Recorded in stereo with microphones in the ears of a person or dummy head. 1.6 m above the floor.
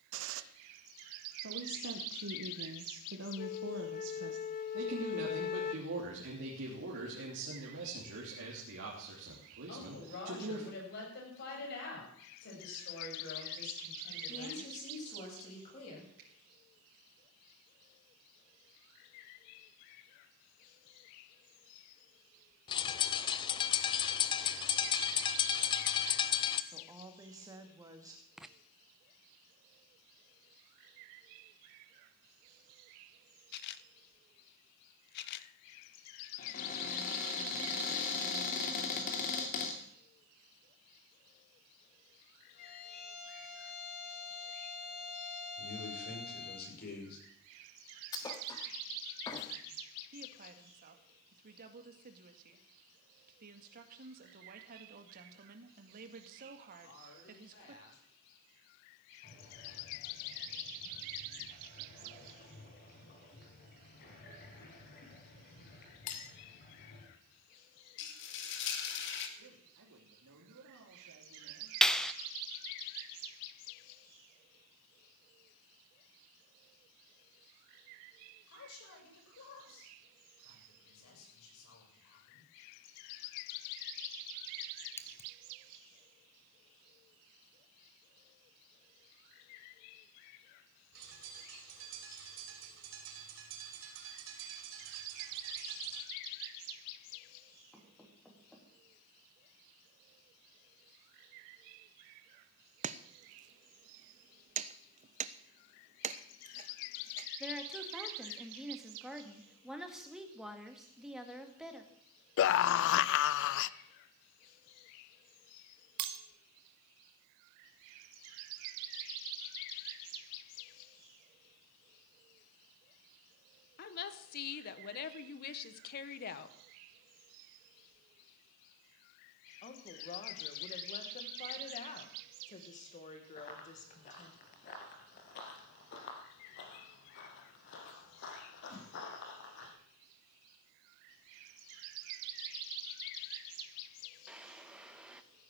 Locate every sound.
0.1 s a gunshot: 70° right (ahead or behind), 0.8 m
1.4 s a woman speaking: 60° right (ahead or behind), 1.6 m
3.4 s a flute: 45° left (ahead or behind), 0.7 m
4.7 s a man speaking: 60° right (ahead or behind), 3 m
9.7 s a woman speaking: 60° left (ahead or behind), 7.5 m
14.3 s a woman speaking: 40° left (ahead or behind), 8.5 m
16.2 s a finger snap: 65° right (ahead or behind), 4.5 m
22.7 s a bird: 25° left (ahead or behind), 0.7 m
26.7 s a woman speaking: 15° right (ahead or behind), 2 m
28.4 s writing: centre (ahead or behind), 0.7 m
33.5 s a camera shutter: 60° left (ahead or behind), 0.7 m
36.4 s a cupboard door: 45° left (ahead or behind), 3 m
42.5 s a violin: 60° left (ahead or behind), 6 m
45.6 s a man speaking: 55° left (ahead or behind), 6 m
48.1 s a thud: 20° left (ahead or behind), 1.5 m
50.1 s a woman speaking: 45° right (ahead or behind), 2 m
56.8 s a woman speaking: 60° left (ahead or behind), 4 m
59.2 s breathing: 55° left (ahead or behind), 4 m
66.1 s breaking glass: 45° left (ahead or behind), 1.4 m
68.0 s frying: 65° left (ahead or behind), 2 m
69.4 s a man speaking: 80° right, 3 m
71.8 s a clap: 5° left (ahead or behind), 0.6 m
78.5 s a man speaking: 80° left, 7 m
85.0 s scissors: 15° left (ahead or behind), 0.6 m
90.9 s a bird: 75° right (ahead or behind), 4.5 m
97.7 s knocking: centre (ahead or behind), 3 m
102.8 s chopping: 40° right (ahead or behind), 0.6 m
107.4 s a woman speaking: centre (ahead or behind), 2 m
112.4 s a scream: 70° left (ahead or behind), 0.5 m
116.0 s breaking glass: 45° right (ahead or behind), 1.1 m
123.8 s a woman speaking: 55° left (ahead or behind), 1.2 m
129.6 s a woman speaking: 35° left (ahead or behind), 2 m
133.4 s running footsteps: 20° left (ahead or behind), 1.6 m; by 139.7 s 70° left (ahead or behind), 4.5 m
138.7 s a whoosh: 50° left (ahead or behind), 6.5 m
144.3 s a drawer: 5° right (ahead or behind), 0.9 m